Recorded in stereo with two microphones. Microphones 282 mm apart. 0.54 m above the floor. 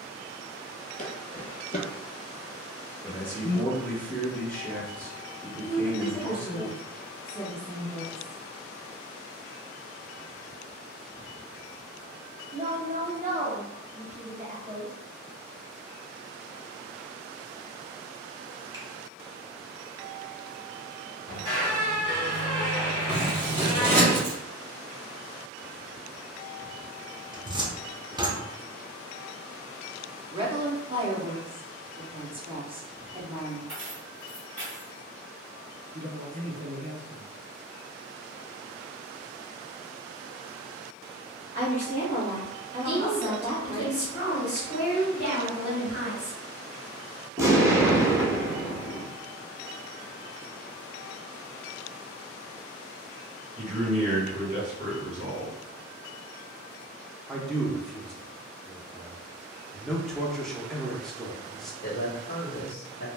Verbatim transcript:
But as he mortally feared these shafts, he became impossible. No, no, no, repeated the echoes. Revel in fireworks, replied Scraps, admiring. You don't know anything else. I understand all that. I Demon Sect came sprawling squarely down on Lemon Eyes. He drew near to a desperate resolve. I do refuse. No torture shall ever extort. Still have heard this.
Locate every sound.
1.0 s footsteps: 30° left (ahead or behind), 0.6 m
3.0 s a man speaking: 5° left (ahead or behind), 1.0 m
5.7 s a woman speaking: 10° left (ahead or behind), 1.0 m
12.5 s a woman speaking: 25° right (ahead or behind), 1.0 m
18.7 s a finger snap: 15° right (ahead or behind), 0.7 m
21.3 s a squeak: 15° left (ahead or behind), 1.7 m
23.1 s scissors: 5° right (ahead or behind), 1.4 m
27.3 s a cupboard door: 15° right (ahead or behind), 0.5 m
30.3 s a woman speaking: 20° right (ahead or behind), 0.7 m
33.7 s keys jangling: 40° left (ahead or behind), 1.3 m
35.9 s a man speaking: 25° right (ahead or behind), 1.4 m
41.5 s a woman speaking: 30° right (ahead or behind), 0.8 m
42.9 s a woman speaking: 40° left (ahead or behind), 1.4 m
47.4 s an explosion: 10° right (ahead or behind), 0.7 m
53.6 s a man speaking: 25° right (ahead or behind), 1.7 m
57.3 s a man speaking: centre (ahead or behind), 0.7 m
61.8 s a man speaking: 40° left (ahead or behind), 1.3 m